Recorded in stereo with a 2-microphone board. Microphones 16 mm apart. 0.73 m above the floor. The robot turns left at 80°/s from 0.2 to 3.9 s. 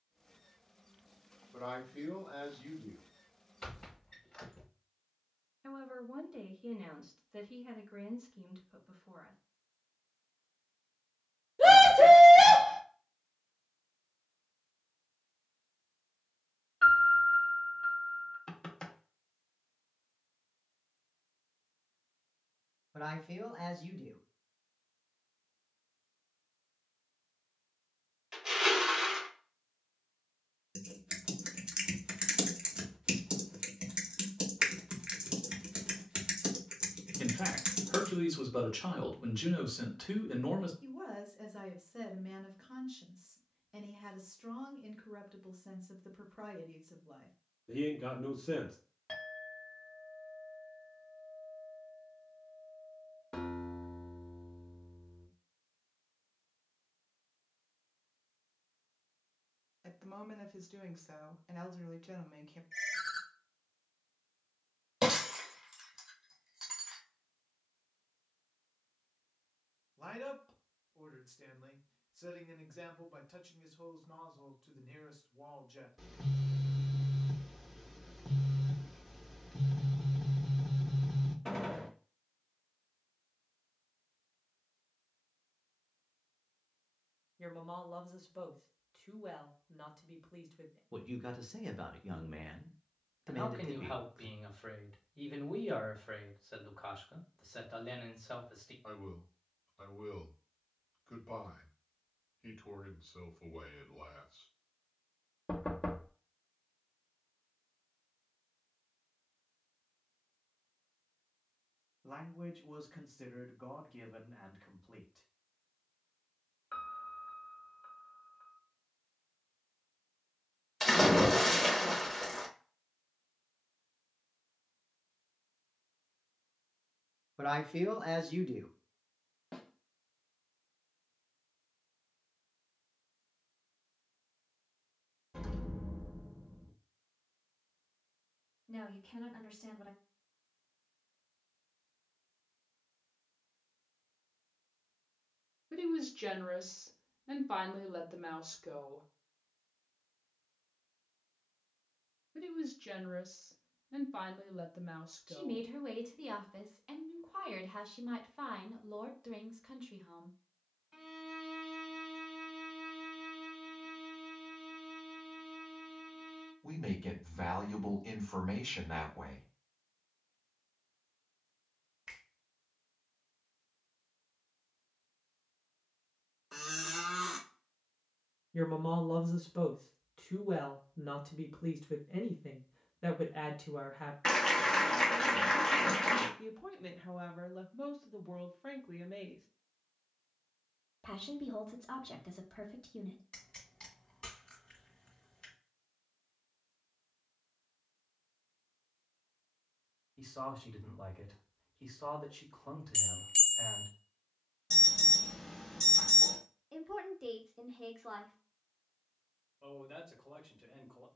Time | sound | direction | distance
1.5 | a man speaking | 5° left (ahead or behind) | 1.2 m
3.6 | a squeak | 35° left (ahead or behind) | 1.2 m
5.6 | a woman speaking | 40° right (ahead or behind) | 0.8 m
11.6 | a scream | 10° right (ahead or behind) | 0.7 m
16.8 | a piano | 10° left (ahead or behind) | 1.1 m
18.5 | knocking | 45° left (ahead or behind) | 0.5 m
22.9 | a man speaking | 20° right (ahead or behind) | 1.1 m
28.3 | crushing | 25° right (ahead or behind) | 1.1 m
30.8 | typing on a keyboard | 65° right (ahead or behind) | 0.6 m
37.2 | a man speaking | 10° right (ahead or behind) | 1.0 m
40.8 | a woman speaking | 35° right (ahead or behind) | 0.8 m
47.7 | a man speaking | 30° left (ahead or behind) | 0.9 m
49.1 | a clink | 45° left (ahead or behind) | 1.0 m
53.3 | a guitar | 55° left (ahead or behind) | 1.0 m
59.8 | a woman speaking | 5° left (ahead or behind) | 0.7 m
62.7 | a ringtone | 10° left (ahead or behind) | 0.8 m
65.0 | breaking glass | 30° right (ahead or behind) | 0.8 m
70.0 | a man speaking | 10° right (ahead or behind) | 1.0 m
76.0 | a phone buzzing | 5° right (ahead or behind) | 0.7 m
81.5 | a gunshot | 20° left (ahead or behind) | 1.2 m
87.4 | a woman speaking | 5° right (ahead or behind) | 0.8 m
90.9 | a man speaking | 35° right (ahead or behind) | 0.6 m
93.3 | a man speaking | 40° left (ahead or behind) | 1.1 m
98.8 | a man speaking | 45° left (ahead or behind) | 1.3 m
105.5 | knocking | 55° left (ahead or behind) | 0.6 m
112.0 | a man speaking | 10° right (ahead or behind) | 0.8 m
116.7 | a piano | 80° left | 0.9 m
120.8 | a splash | 10° left (ahead or behind) | 0.7 m
127.4 | a man speaking | 35° right (ahead or behind) | 0.5 m
129.5 | a snare drum | 20° left (ahead or behind) | 0.7 m
135.3 | an explosion | 25° right (ahead or behind) | 0.9 m
138.7 | a woman speaking | 55° left (ahead or behind) | 1.1 m
145.7 | a woman speaking | 35° right (ahead or behind) | 0.7 m
152.3 | a woman speaking | 5° right (ahead or behind) | 0.5 m
155.3 | a woman speaking | 40° right (ahead or behind) | 0.7 m
160.9 | a violin | 30° right (ahead or behind) | 0.9 m
166.6 | a man speaking | 35° left (ahead or behind) | 1.3 m
172.1 | a finger snap | 50° right (ahead or behind) | 0.7 m
176.5 | a squeak | 5° right (ahead or behind) | 0.7 m
178.5 | a woman speaking | 40° left (ahead or behind) | 0.6 m
184.2 | a clap | 45° left (ahead or behind) | 0.7 m
186.4 | a woman speaking | 5° left (ahead or behind) | 0.7 m
191.0 | a woman speaking | 50° left (ahead or behind) | 0.9 m
193.3 | a pop | 60° left (ahead or behind) | 1.0 m
200.2 | a man speaking | 35° left (ahead or behind) | 1.3 m
202.9 | a bell | 25° left (ahead or behind) | 0.8 m
204.7 | an alarm | 50° left (ahead or behind) | 1.3 m
206.7 | a woman speaking | 30° right (ahead or behind) | 0.7 m
209.6 | a man speaking | 15° right (ahead or behind) | 1.2 m